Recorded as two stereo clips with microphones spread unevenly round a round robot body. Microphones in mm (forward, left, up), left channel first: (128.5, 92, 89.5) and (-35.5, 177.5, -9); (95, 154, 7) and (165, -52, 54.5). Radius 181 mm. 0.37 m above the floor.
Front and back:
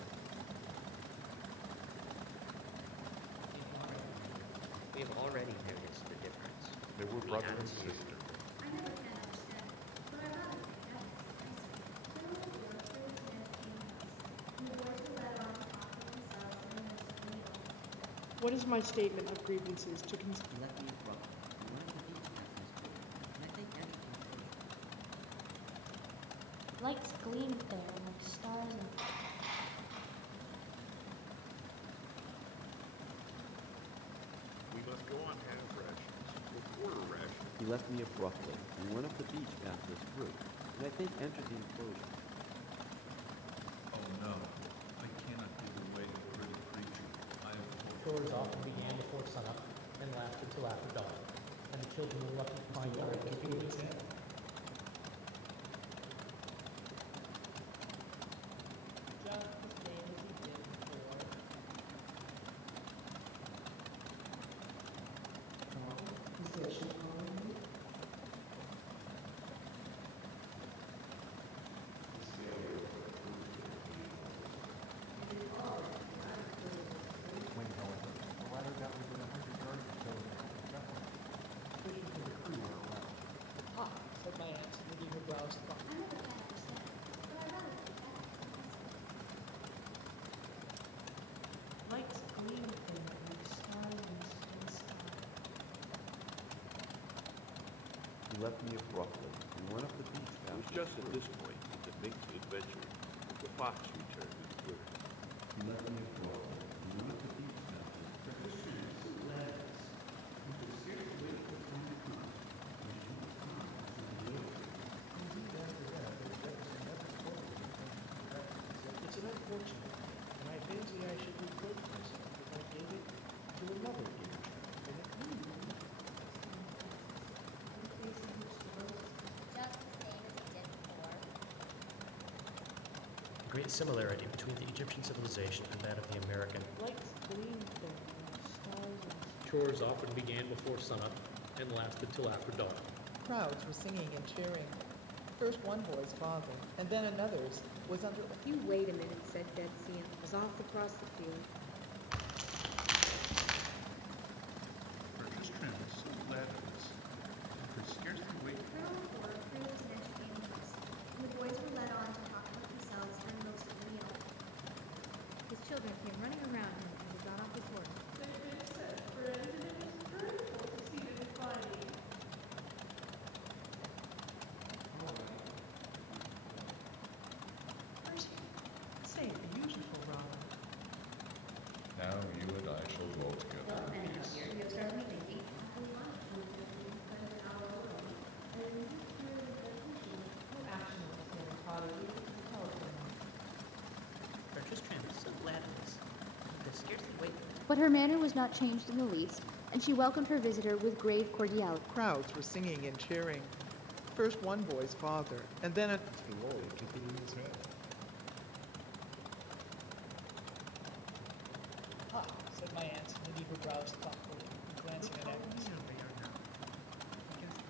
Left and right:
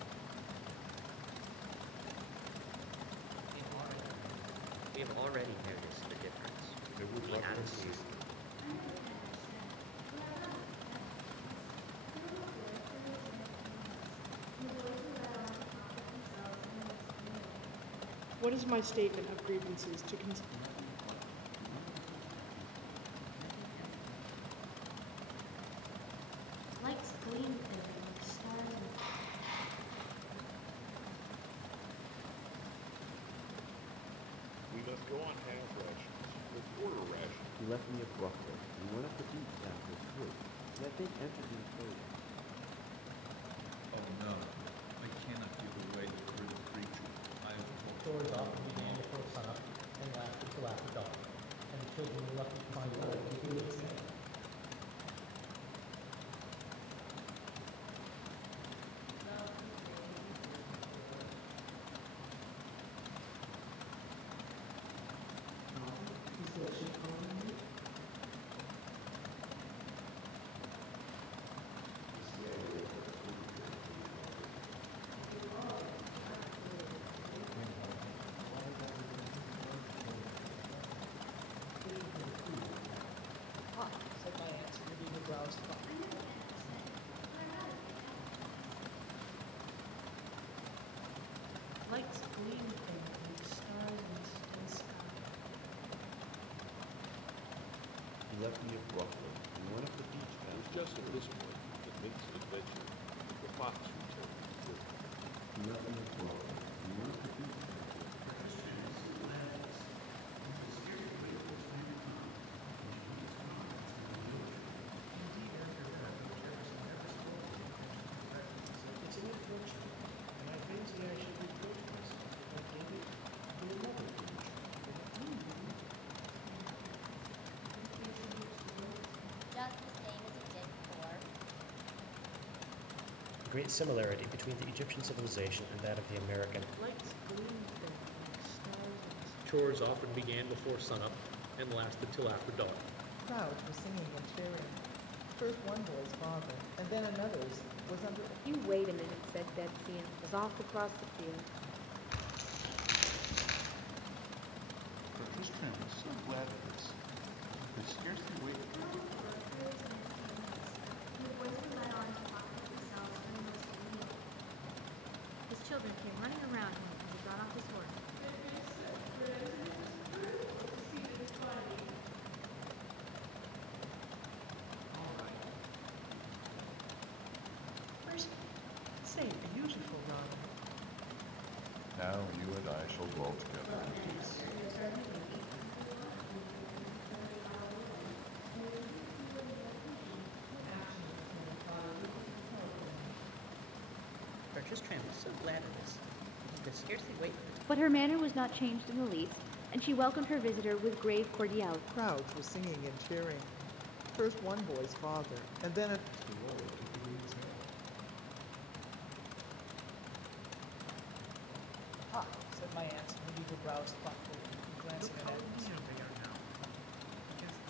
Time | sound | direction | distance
3.5 | a man speaking | 80° right | 2.5 m
4.9 | a man speaking | 80° right | 1.3 m
7.0 | a man speaking | 90° left | 2.5 m
8.6 | a woman speaking | 175° left | 5.5 m
12.1 | a woman speaking | 160° right | 6.5 m
18.4 | a woman speaking | 110° right | 1.2 m
20.5 | a man speaking | 150° left | 2.5 m
26.8 | a woman speaking | 100° left | 3.5 m
29.0 | dishes clattering | 160° left | 8.5 m
34.7 | a man speaking | 25° right | 1.7 m
37.6 | a man speaking | 160° left | 1.1 m
43.9 | a man speaking | 35° right | 3 m
48.0 | a man speaking | 155° right | 2 m
52.7 | a man speaking | 160° left | 4 m
59.2 | a woman speaking | 140° left | 2.5 m
65.7 | a man speaking | 155° right | 5 m
72.1 | a man speaking | 150° right | 7.5 m
75.2 | a woman speaking | 140° left | 9.5 m
77.5 | a man speaking | 70° left | 3 m
83.7 | a man speaking | 55° left | 2 m
85.9 | a woman speaking | 90° left | 8.5 m
91.9 | a woman speaking | 60° right | 2.5 m
98.3 | a man speaking | 130° right | 1.5 m
100.5 | a man speaking | 90° left | 1.5 m
105.6 | a man speaking | 165° right | 4.5 m
108.3 | a man speaking | 90° right | 8.5 m
115.2 | a man speaking | 115° right | 3 m
119.0 | a man speaking | 135° right | 2 m
125.2 | a woman speaking | 140° right | 3.5 m
129.5 | a woman speaking | 25° left | 3.5 m
133.5 | a man speaking | 20° right | 2 m
136.8 | a woman speaking | 110° right | 1.3 m
139.5 | a man speaking | 80° right | 1.4 m
143.2 | a woman speaking | 170° left | 1.5 m
148.4 | a woman speaking | 25° left | 1.5 m
152.1 | tearing paper | 75° left | 3.5 m
155.2 | a man speaking | straight ahead | 3 m
158.7 | a woman speaking | 140° left | 4.5 m
165.5 | a woman speaking | 95° right | 1.1 m
168.2 | a woman speaking | 135° right | 4.5 m
174.9 | a man speaking | 90° right | 5 m
178.1 | a woman speaking | 50° right | 2.0 m
182.0 | a man speaking | 10° left | 3 m
183.7 | a woman speaking | 120° left | 8 m
185.6 | a woman speaking | 160° left | 4.5 m
190.5 | a woman speaking | 135° right | 2.5 m
194.6 | a man speaking | 30° right | 1.8 m
197.7 | a woman speaking | 105° left | 0.8 m
201.9 | a woman speaking | 125° left | 0.9 m
206.1 | a man speaking | 145° left | 1.9 m
212.1 | a man speaking | 40° left | 3 m
215.0 | a man speaking | 70° right | 1.8 m